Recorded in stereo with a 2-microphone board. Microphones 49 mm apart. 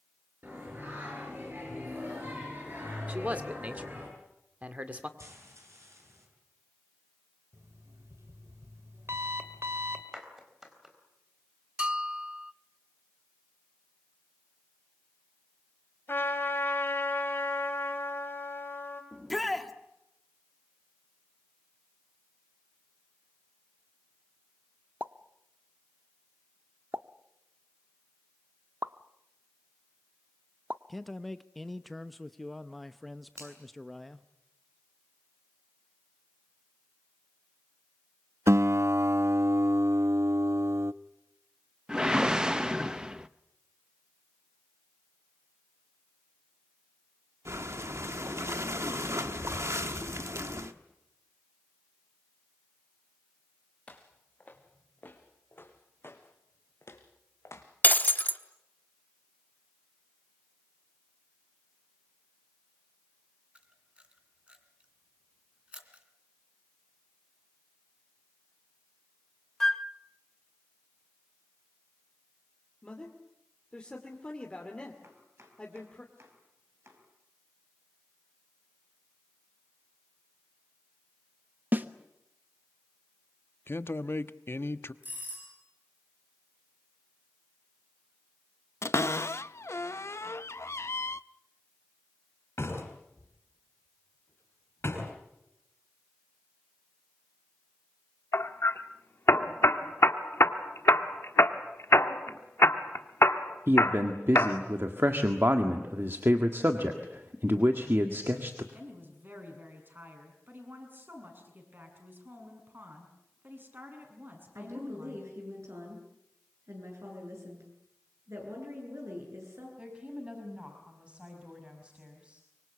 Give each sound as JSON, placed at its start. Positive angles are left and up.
{"t": 0.4, "sound": "singing", "side_deg": -45, "distance_m": 9.5}
{"t": 3.1, "sound": "a man speaking", "side_deg": -30, "distance_m": 1.9}
{"t": 5.2, "sound": "frying", "side_deg": -85, "distance_m": 7.0}
{"t": 7.5, "sound": "an alarm clock", "side_deg": -70, "distance_m": 1.9}
{"t": 10.1, "sound": "a clap", "side_deg": -10, "distance_m": 4.0}
{"t": 11.8, "sound": "a bell", "side_deg": -20, "distance_m": 0.6}
{"t": 16.1, "sound": "a trumpet", "side_deg": 50, "distance_m": 5.5}
{"t": 19.1, "sound": "a shout", "side_deg": 5, "distance_m": 1.9}
{"t": 25.0, "sound": "a pop", "side_deg": -45, "distance_m": 0.7}
{"t": 30.9, "sound": "a man speaking", "side_deg": 5, "distance_m": 0.7}
{"t": 33.4, "sound": "a finger snap", "side_deg": -85, "distance_m": 6.5}
{"t": 38.5, "sound": "a guitar", "side_deg": -70, "distance_m": 0.6}
{"t": 41.9, "sound": "a whoosh", "side_deg": -15, "distance_m": 0.7}
{"t": 47.5, "sound": "breathing", "side_deg": -75, "distance_m": 1.4}
{"t": 53.9, "sound": "footsteps", "side_deg": 30, "distance_m": 3.5}
{"t": 57.8, "sound": "breaking glass", "side_deg": 40, "distance_m": 0.9}
{"t": 63.5, "sound": "a camera shutter", "side_deg": -25, "distance_m": 2.5}
{"t": 69.6, "sound": "a flute", "side_deg": 10, "distance_m": 0.8}
{"t": 72.8, "sound": "a man speaking", "side_deg": 20, "distance_m": 2.5}
{"t": 75.0, "sound": "chopping", "side_deg": -70, "distance_m": 5.0}
{"t": 81.7, "sound": "a snare drum", "side_deg": -35, "distance_m": 1.2}
{"t": 83.7, "sound": "a man speaking", "side_deg": 55, "distance_m": 1.1}
{"t": 85.0, "sound": "a doorbell", "side_deg": -35, "distance_m": 8.5}
{"t": 88.8, "sound": "a cupboard door", "side_deg": 70, "distance_m": 0.5}
{"t": 92.6, "sound": "a door slam", "side_deg": 60, "distance_m": 5.5}
{"t": 98.3, "sound": "hammering", "side_deg": 65, "distance_m": 1.3}
{"t": 103.7, "sound": "a man speaking", "side_deg": -50, "distance_m": 1.7}
{"t": 108.7, "sound": "a woman speaking", "side_deg": -50, "distance_m": 6.5}
{"t": 114.5, "sound": "a woman speaking", "side_deg": -85, "distance_m": 9.5}
{"t": 119.8, "sound": "a woman speaking", "side_deg": -25, "distance_m": 6.0}